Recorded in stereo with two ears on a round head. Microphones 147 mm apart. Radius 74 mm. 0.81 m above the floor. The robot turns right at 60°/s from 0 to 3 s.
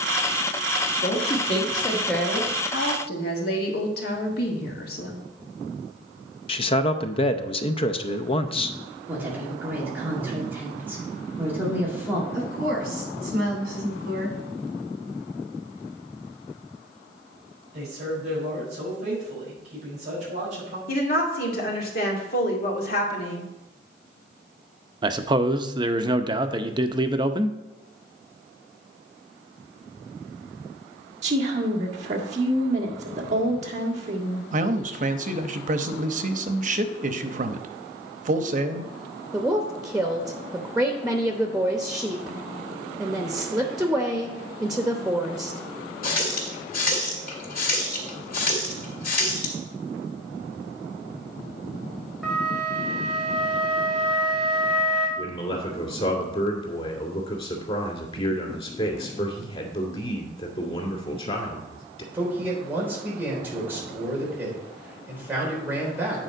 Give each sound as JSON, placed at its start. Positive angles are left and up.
{"t": 1.0, "sound": "a woman speaking", "azimuth_deg": 100, "distance_m": 1.3}
{"t": 2.7, "sound": "a woman speaking", "side_deg": 65, "distance_m": 1.8}
{"t": 6.5, "sound": "a man speaking", "side_deg": 35, "distance_m": 0.5}
{"t": 9.1, "sound": "a woman speaking", "side_deg": -15, "distance_m": 2.0}
{"t": 12.3, "sound": "a woman speaking", "side_deg": -55, "distance_m": 5.0}
{"t": 17.7, "sound": "a man speaking", "side_deg": -45, "distance_m": 5.0}
{"t": 20.9, "sound": "a woman speaking", "side_deg": 60, "distance_m": 2.5}
{"t": 25.0, "sound": "a man speaking", "side_deg": -25, "distance_m": 0.6}
{"t": 31.2, "sound": "a woman speaking", "side_deg": -40, "distance_m": 1.8}
{"t": 34.5, "sound": "a man speaking", "side_deg": -50, "distance_m": 0.8}
{"t": 39.3, "sound": "a woman speaking", "side_deg": -5, "distance_m": 0.8}
{"t": 46.0, "sound": "a running tap", "side_deg": 60, "distance_m": 2.0}
{"t": 52.2, "sound": "a flute", "side_deg": -5, "distance_m": 3.5}
{"t": 55.2, "sound": "a man speaking", "side_deg": 35, "distance_m": 2.5}
{"t": 62.1, "sound": "a man speaking", "side_deg": -15, "distance_m": 3.5}